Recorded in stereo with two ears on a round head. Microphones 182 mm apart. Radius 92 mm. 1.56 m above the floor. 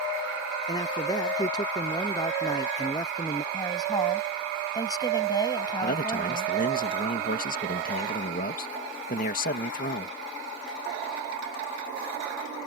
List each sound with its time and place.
0.7 s a man speaking: 20° left (ahead or behind)
3.5 s a woman speaking: 20° left (ahead or behind)
5.8 s a man speaking: 40° left (ahead or behind)